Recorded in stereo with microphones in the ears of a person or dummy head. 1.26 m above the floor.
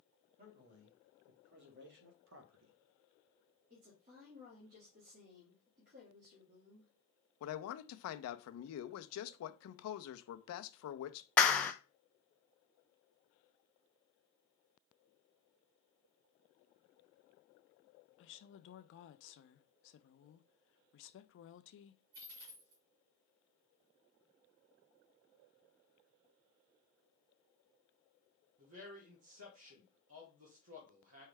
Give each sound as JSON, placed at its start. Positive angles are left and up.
{"t": 0.4, "sound": "a man speaking", "side_deg": -45, "distance_m": 2.5}
{"t": 3.7, "sound": "a woman speaking", "side_deg": -50, "distance_m": 1.5}
{"t": 7.4, "sound": "a man speaking", "side_deg": 85, "distance_m": 0.7}
{"t": 11.4, "sound": "a clap", "side_deg": 10, "distance_m": 0.5}
{"t": 18.2, "sound": "a woman speaking", "side_deg": 60, "distance_m": 0.6}
{"t": 22.1, "sound": "a dropped coin", "side_deg": -40, "distance_m": 2.5}
{"t": 28.6, "sound": "a man speaking", "side_deg": -75, "distance_m": 1.2}